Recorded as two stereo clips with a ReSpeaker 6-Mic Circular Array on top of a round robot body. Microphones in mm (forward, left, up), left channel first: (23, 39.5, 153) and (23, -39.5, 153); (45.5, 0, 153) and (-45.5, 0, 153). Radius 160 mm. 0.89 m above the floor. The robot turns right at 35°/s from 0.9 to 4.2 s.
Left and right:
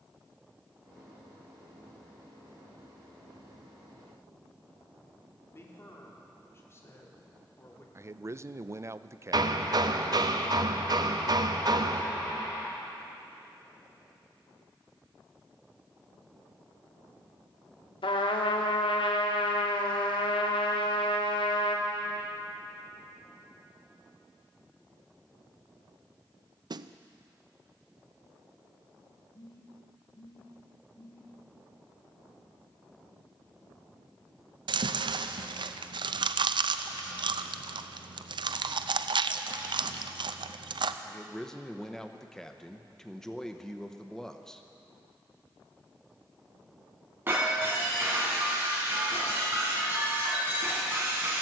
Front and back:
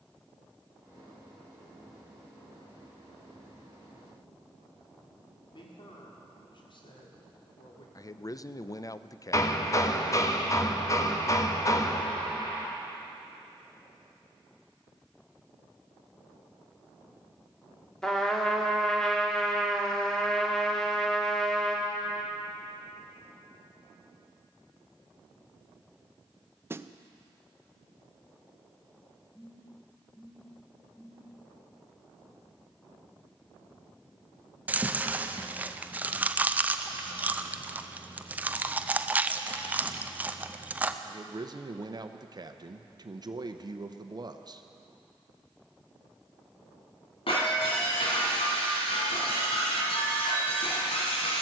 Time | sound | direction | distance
5.5 | a man speaking | 35° left | 2 m
8.0 | a man speaking | 45° right | 0.6 m
9.3 | hammering | 55° right | 1.3 m
18.0 | a trumpet | 85° left | 1.0 m
26.7 | a snare drum | 115° right | 0.5 m
29.3 | a phone buzzing | 70° left | 7 m
34.7 | chewing | 110° right | 0.5 m
41.0 | a man speaking | 170° left | 0.9 m
47.3 | breaking glass | 25° right | 3.5 m